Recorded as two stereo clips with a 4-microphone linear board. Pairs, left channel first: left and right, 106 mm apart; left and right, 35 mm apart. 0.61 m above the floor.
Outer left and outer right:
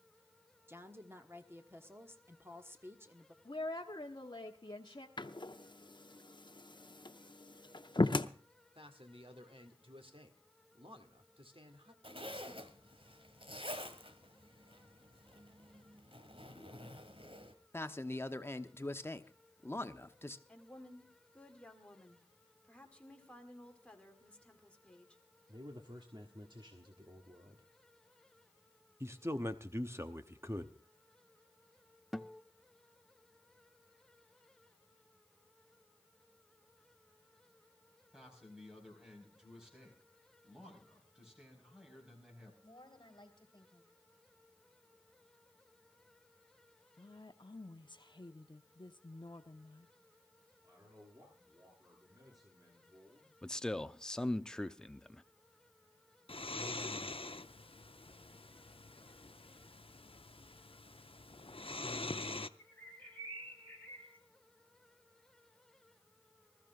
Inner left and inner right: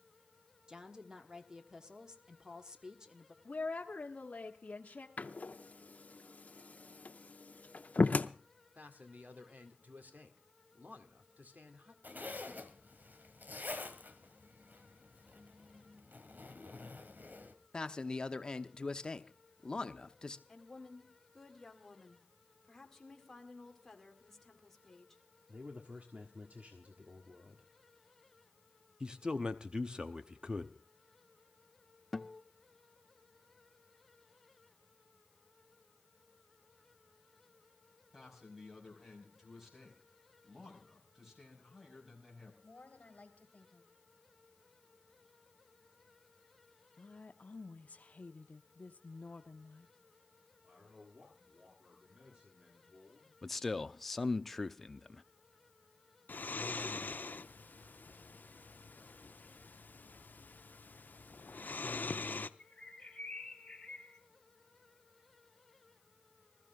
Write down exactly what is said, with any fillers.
John did not write the epistles and Paul's speech in the book. Wherever in the lake the enchant... Fasten the other end to a stake, long enough to stand high. Fasten the other end to a stake, long enough to... And woman, good young woman, perhaps you may find an old feather of Miss Temple's page. They were the first mathematicians of the old world. He still meant to do so if he could. Fasten the other end to a stake, long enough to stand higher than the heavens. More than I like to think of. I always hated it, this northern night. I don't know what Walker the medicine man told. But still, some truth in them.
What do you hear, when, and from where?
0.7 s a woman speaking: 25° right (ahead or behind), 1.2 m
3.5 s a woman speaking: 40° left (ahead or behind), 1.2 m
5.2 s a door slam: 45° left (ahead or behind), 0.7 m
8.8 s a man speaking: 60° right (ahead or behind), 1.7 m
12.0 s a zipper: 60° right (ahead or behind), 1.5 m
17.7 s a man speaking: 20° left (ahead or behind), 0.9 m
20.5 s a woman speaking: 10° left (ahead or behind), 2.0 m
25.5 s a man speaking: 45° right (ahead or behind), 1.5 m
29.0 s a man speaking: 25° right (ahead or behind), 0.9 m
32.1 s a guitar: centre (ahead or behind), 0.5 m
38.1 s a man speaking: 10° right (ahead or behind), 5 m
42.6 s a woman speaking: 45° left (ahead or behind), 3.5 m
47.0 s a woman speaking: 45° left (ahead or behind), 0.9 m
50.6 s a man speaking: 40° right (ahead or behind), 8.5 m
53.4 s a man speaking: 5° left (ahead or behind), 0.7 m
56.3 s snoring: 60° left (ahead or behind), 0.6 m
62.6 s a bird: 15° left (ahead or behind), 2.5 m